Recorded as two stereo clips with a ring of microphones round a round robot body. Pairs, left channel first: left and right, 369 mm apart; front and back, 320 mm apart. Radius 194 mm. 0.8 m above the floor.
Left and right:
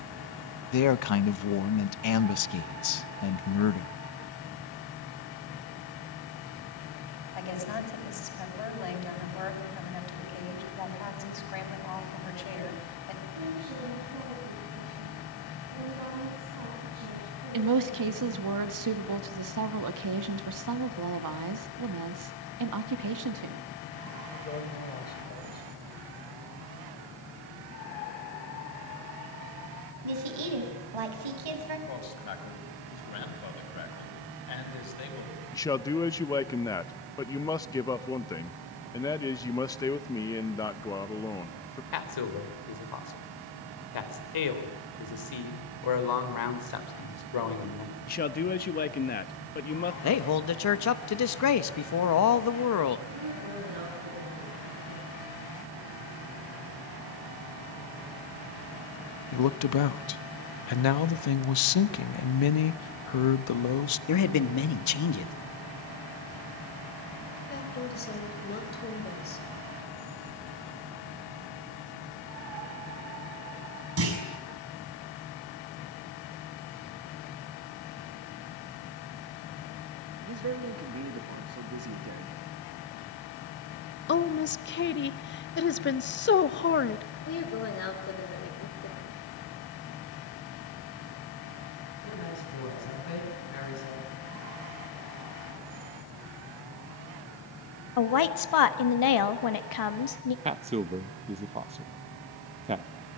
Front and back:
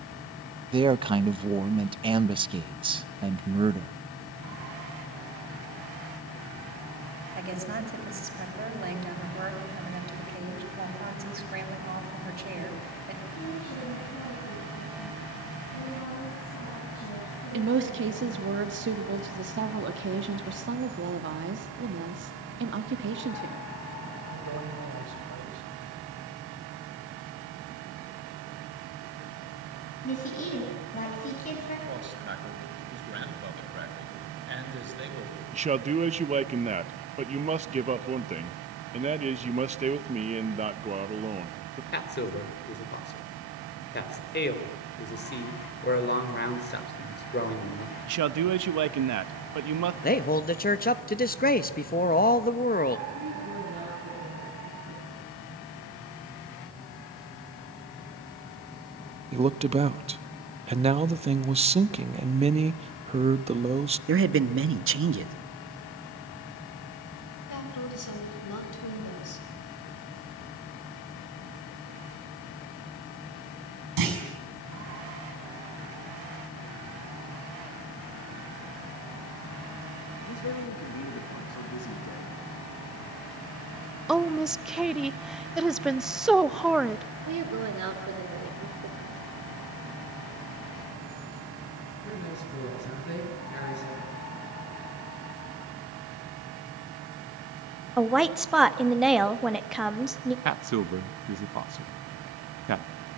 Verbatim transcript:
Their kind of war meant ambuscades and murder. I guess not, said Missus Pepper, laying down her work and coming up to the cage, while Patsy, scrambling off from her chair, and in most cases, words suitable to the several occasions were sung with lullabies, laments, and occupation tune. Missy Edith, like sea kids for Frost crackled, his grandfather crackled, and as they both You shall do as you like in that, but you must give up one thing, and that is you must stay with me and not go out alone. For Pat Silver, it was impossible. Pat's tail was a seed or a long round substance growing in the wind. You shall do as you like in that, but you must... They hold the church up to disgrace before all the world. He looked about, and now the thing was sinking, and Minnie heard the low... There had been many changes. After decided not to invest. It is very inconvenient on so busy a day. Oh, Miss Katie, it has been so horrid. We are going out for the night. They're nice boys, aren't they? Mary said. A white spot in the nail when it comes. Pat Silver is a possum. Pat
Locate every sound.
0.7 s a man speaking: 110° left, 0.7 m
7.3 s a woman speaking: 120° left, 6 m
13.2 s a woman speaking: 60° right, 8.5 m
17.5 s a woman speaking: 125° right, 1.7 m
24.3 s a man speaking: 155° left, 4.5 m
30.0 s a woman speaking: 70° right, 5 m
31.9 s a man speaking: 125° left, 4.5 m
35.5 s a man speaking: 155° left, 0.8 m
41.9 s a man speaking: 60° left, 4 m
48.1 s a man speaking: 155° left, 0.8 m
50.0 s a man speaking: 60° left, 1.2 m
53.1 s a woman speaking: 115° right, 8.5 m
59.3 s a man speaking: 110° left, 1.0 m
64.1 s a man speaking: 130° left, 1.6 m
67.5 s a woman speaking: 25° left, 4.5 m
74.0 s a clunk: 145° right, 6.5 m
80.2 s a man speaking: 40° right, 1.7 m
84.1 s a woman speaking: 95° left, 1.0 m
87.2 s a woman speaking: 140° left, 3.5 m
92.0 s a man speaking: 60° left, 9.5 m
98.0 s a woman speaking: 90° left, 1.7 m
100.5 s a man speaking: 160° right, 0.6 m